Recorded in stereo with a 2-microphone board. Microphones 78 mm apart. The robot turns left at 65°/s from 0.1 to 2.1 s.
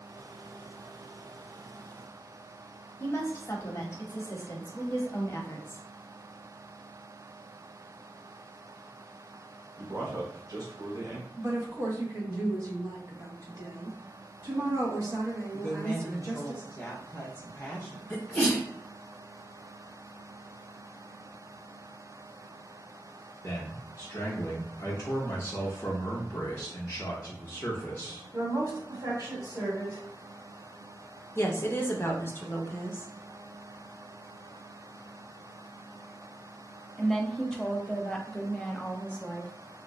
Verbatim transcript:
He must supplement its assistance with his own efforts. You brought up just for the end. But of course you can do as you like about today. Tomorrow or Saturday we'll the answer man controls his appetites and passions. Then, strangling, I tore myself from her embrace and shot to the surface. Your most affectionate servant. Yes, it is about Mister Lopez. And then he told the, that good man all his life,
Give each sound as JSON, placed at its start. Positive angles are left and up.
{"t": 3.0, "sound": "a woman speaking", "side_deg": 35, "distance_m": 0.7}
{"t": 9.8, "sound": "a man speaking", "side_deg": -55, "distance_m": 1.1}
{"t": 11.4, "sound": "a woman speaking", "side_deg": -45, "distance_m": 0.9}
{"t": 15.5, "sound": "a woman speaking", "side_deg": 20, "distance_m": 0.6}
{"t": 18.1, "sound": "a sneeze", "side_deg": 20, "distance_m": 0.6}
{"t": 23.4, "sound": "a man speaking", "side_deg": 35, "distance_m": 0.6}
{"t": 28.3, "sound": "a woman speaking", "side_deg": -50, "distance_m": 1.7}
{"t": 31.4, "sound": "a woman speaking", "side_deg": 30, "distance_m": 0.6}
{"t": 37.0, "sound": "a woman speaking", "side_deg": 10, "distance_m": 0.5}